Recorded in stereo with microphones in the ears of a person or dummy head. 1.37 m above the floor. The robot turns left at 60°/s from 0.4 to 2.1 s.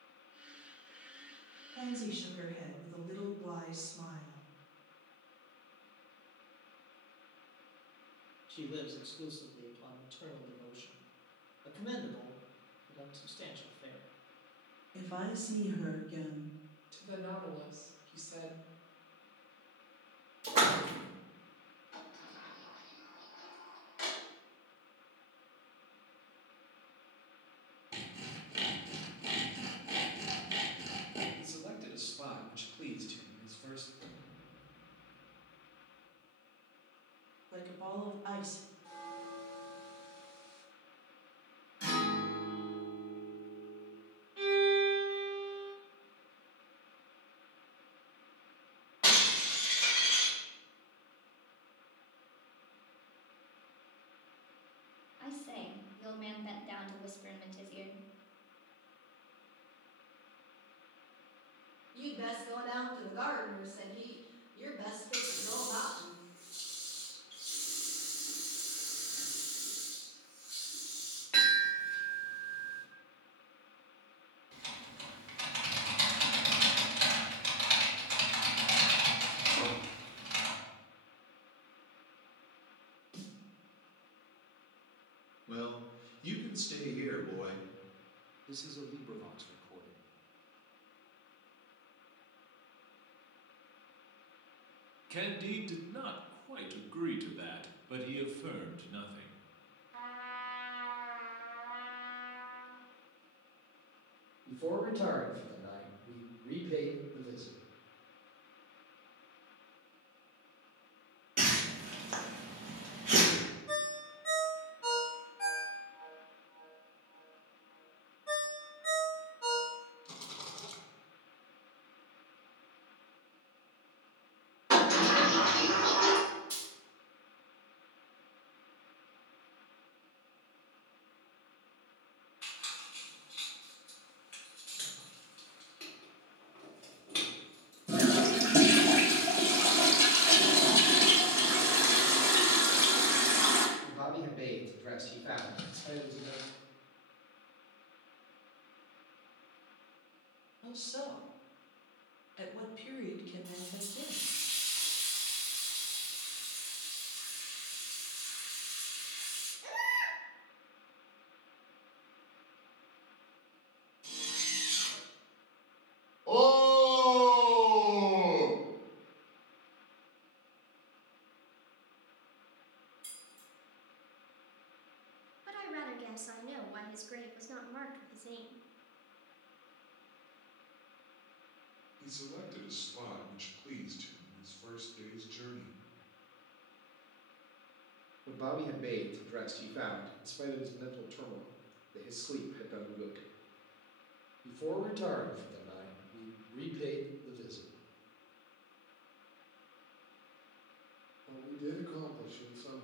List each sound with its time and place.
1.7 s a woman speaking: 30° right (ahead or behind), 1.8 m; by 4.4 s 10° right (ahead or behind), 1.8 m
8.5 s a man speaking: 30° left (ahead or behind), 0.9 m
14.9 s a woman speaking: 10° left (ahead or behind), 1.0 m
16.9 s a woman speaking: 75° right (ahead or behind), 1.1 m
20.4 s a splash: 25° right (ahead or behind), 1.0 m
21.9 s a sliding door: 55° left (ahead or behind), 0.8 m
27.9 s sawing: 15° right (ahead or behind), 0.5 m
31.4 s a man speaking: 15° right (ahead or behind), 1.0 m
34.0 s an explosion: 60° right (ahead or behind), 1.2 m
37.5 s a woman speaking: 70° right (ahead or behind), 1.0 m
38.8 s a bell: 20° left (ahead or behind), 1.7 m
41.8 s a guitar: 40° right (ahead or behind), 1.3 m
44.4 s a violin: 25° right (ahead or behind), 0.9 m
49.0 s breaking glass: 25° left (ahead or behind), 1.7 m
55.2 s a woman speaking: 5° left (ahead or behind), 0.6 m
61.9 s a woman speaking: 15° left (ahead or behind), 1.7 m
65.1 s a running tap: 10° left (ahead or behind), 1.6 m
71.3 s a chime: 10° left (ahead or behind), 1.5 m
74.5 s typing on a keyboard: 80° right, 1.2 m
79.6 s tapping: 65° right (ahead or behind), 0.7 m
83.1 s a snare drum: 5° left (ahead or behind), 1.5 m
85.5 s a man speaking: 50° left (ahead or behind), 1.4 m
88.5 s a man speaking: 25° right (ahead or behind), 0.6 m
95.1 s a man speaking: 75° right (ahead or behind), 0.6 m
99.9 s a trumpet: 45° right (ahead or behind), 0.7 m
104.5 s a man speaking: 15° left (ahead or behind), 1.8 m
111.4 s a whoosh: 40° right (ahead or behind), 0.6 m
113.7 s a ringtone: 15° left (ahead or behind), 0.9 m
120.0 s a rattle: 5° left (ahead or behind), 0.9 m
124.7 s a sliding door: 15° right (ahead or behind), 0.9 m
126.5 s a dropped coin: 15° right (ahead or behind), 1.8 m
132.4 s a squeak: 15° left (ahead or behind), 1.0 m
137.9 s a toilet flushing: 15° right (ahead or behind), 0.8 m
143.8 s a man speaking: 35° left (ahead or behind), 1.9 m
145.4 s a splash: 65° left (ahead or behind), 0.5 m
150.6 s a woman speaking: 55° left (ahead or behind), 0.6 m
153.4 s a running tap: centre (ahead or behind), 1.8 m
159.6 s a baby crying: 60° right (ahead or behind), 1.3 m
164.0 s a zipper: 70° right (ahead or behind), 1.1 m
166.3 s a shout: 20° left (ahead or behind), 1.5 m
173.0 s keys jangling: 70° right (ahead or behind), 1.3 m
175.5 s a woman speaking: 60° right (ahead or behind), 0.6 m
182.0 s a man speaking: 5° left (ahead or behind), 1.9 m
188.3 s a man speaking: 55° right (ahead or behind), 0.7 m
194.4 s a man speaking: centre (ahead or behind), 0.6 m
201.3 s a man speaking: 30° left (ahead or behind), 1.8 m